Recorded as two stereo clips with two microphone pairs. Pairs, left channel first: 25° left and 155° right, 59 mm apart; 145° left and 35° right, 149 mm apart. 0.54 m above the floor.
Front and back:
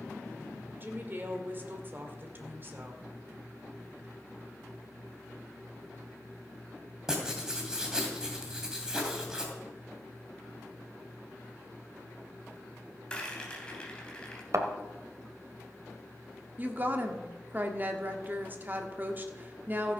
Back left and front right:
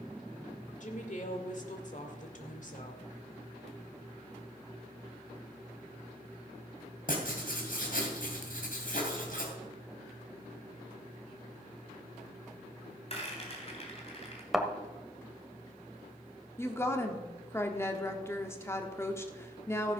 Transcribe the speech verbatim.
Jimmie Dale whistled softly to himself. "You've got him," cried Ned Rector as Tad approached, now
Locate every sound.
0.8 s a woman speaking: 155° left, 1.7 m
7.1 s writing: 125° left, 2.5 m
13.1 s a rattle: 95° left, 2.5 m
14.5 s a thud: 125° right, 1.3 m
16.6 s a woman speaking: 160° right, 1.3 m